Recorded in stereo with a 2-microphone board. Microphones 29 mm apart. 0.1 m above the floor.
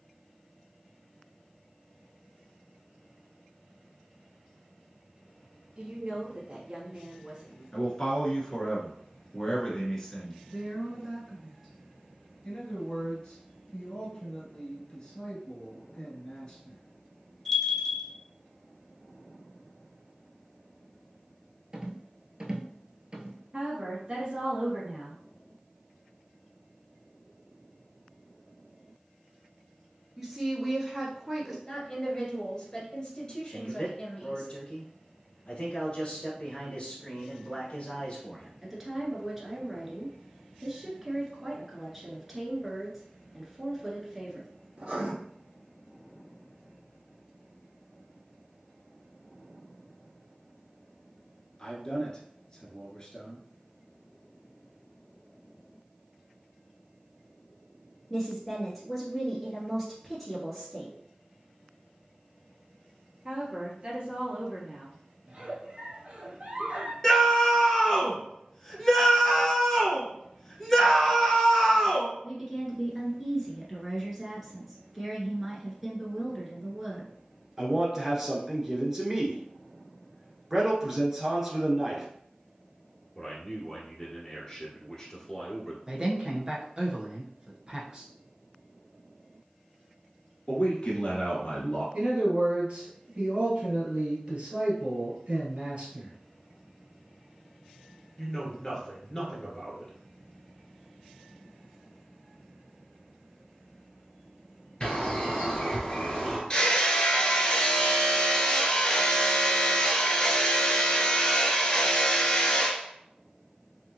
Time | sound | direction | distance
5.8 | a woman speaking | 40° right (ahead or behind) | 1.7 m
7.7 | a man speaking | 15° left (ahead or behind) | 1.1 m
10.5 | a woman speaking | 10° right (ahead or behind) | 1.4 m
12.4 | a man speaking | 30° left (ahead or behind) | 1.9 m
17.4 | a bell | 10° left (ahead or behind) | 1.3 m
21.7 | a rattle | 30° right (ahead or behind) | 0.7 m
23.5 | a woman speaking | 25° right (ahead or behind) | 1.5 m
30.2 | a woman speaking | 10° right (ahead or behind) | 1.4 m
31.7 | a woman speaking | 25° left (ahead or behind) | 1.6 m
33.5 | a man speaking | 30° left (ahead or behind) | 1.6 m
38.6 | a woman speaking | 5° right (ahead or behind) | 1.1 m
44.8 | writing | 45° right (ahead or behind) | 1.5 m
51.6 | a man speaking | 25° left (ahead or behind) | 1.2 m
58.1 | a woman speaking | 5° left (ahead or behind) | 1.4 m
63.2 | a woman speaking | 30° right (ahead or behind) | 1.7 m
65.3 | a giggle | 50° right (ahead or behind) | 1.0 m
67.0 | a scream | 5° left (ahead or behind) | 1.1 m
72.2 | a woman speaking | 5° right (ahead or behind) | 1.4 m
77.6 | a man speaking | 15° right (ahead or behind) | 1.3 m
83.2 | a man speaking | 25° left (ahead or behind) | 1.4 m
85.9 | a man speaking | 25° right (ahead or behind) | 1.2 m
90.5 | a man speaking | 30° left (ahead or behind) | 1.2 m
91.9 | a man speaking | 40° right (ahead or behind) | 2 m
98.2 | a man speaking | 10° left (ahead or behind) | 2.0 m
104.8 | a bird | 30° left (ahead or behind) | 2 m
106.5 | hammering | 30° left (ahead or behind) | 1.1 m